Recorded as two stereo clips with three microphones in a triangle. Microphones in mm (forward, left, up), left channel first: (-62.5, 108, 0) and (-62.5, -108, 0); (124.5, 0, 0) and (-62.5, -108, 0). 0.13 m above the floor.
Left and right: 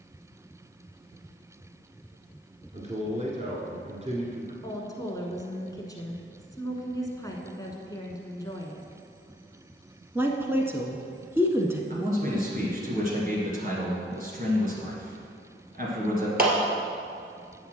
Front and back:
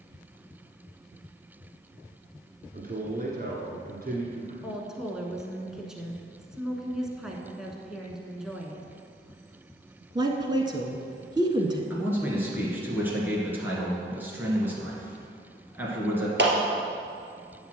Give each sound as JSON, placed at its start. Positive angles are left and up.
{"t": 2.7, "sound": "a man speaking", "azimuth_deg": -135, "distance_m": 1.7}
{"t": 4.6, "sound": "a woman speaking", "azimuth_deg": 130, "distance_m": 1.2}
{"t": 10.2, "sound": "a woman speaking", "azimuth_deg": -150, "distance_m": 1.1}
{"t": 11.9, "sound": "a man speaking", "azimuth_deg": -70, "distance_m": 2.0}
{"t": 16.4, "sound": "a clap", "azimuth_deg": -125, "distance_m": 2.0}